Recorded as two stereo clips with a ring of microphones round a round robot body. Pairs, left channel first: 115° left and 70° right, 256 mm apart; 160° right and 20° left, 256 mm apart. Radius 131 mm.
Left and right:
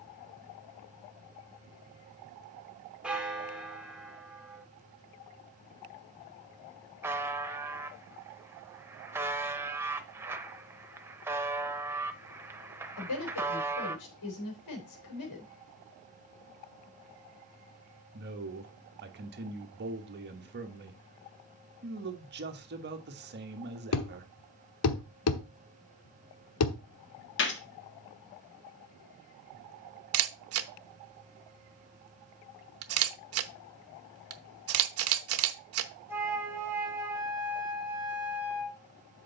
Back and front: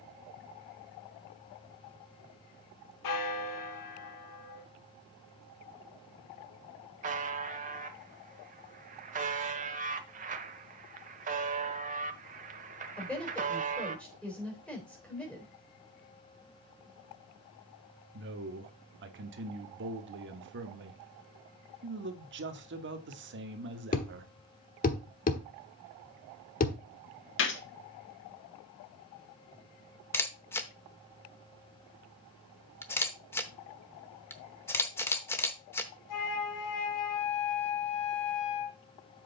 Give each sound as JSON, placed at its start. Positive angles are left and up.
{"t": 3.0, "sound": "a bell", "azimuth_deg": -155, "distance_m": 1.4}
{"t": 7.0, "sound": "a buzzer", "azimuth_deg": 5, "distance_m": 0.7}
{"t": 13.0, "sound": "a woman speaking", "azimuth_deg": 115, "distance_m": 3.0}
{"t": 18.1, "sound": "a man speaking", "azimuth_deg": -20, "distance_m": 1.4}
{"t": 23.9, "sound": "a thud", "azimuth_deg": 145, "distance_m": 1.2}
{"t": 27.4, "sound": "a gunshot", "azimuth_deg": 160, "distance_m": 1.7}
{"t": 30.1, "sound": "a camera shutter", "azimuth_deg": -80, "distance_m": 0.8}
{"t": 36.1, "sound": "a flute", "azimuth_deg": -150, "distance_m": 3.0}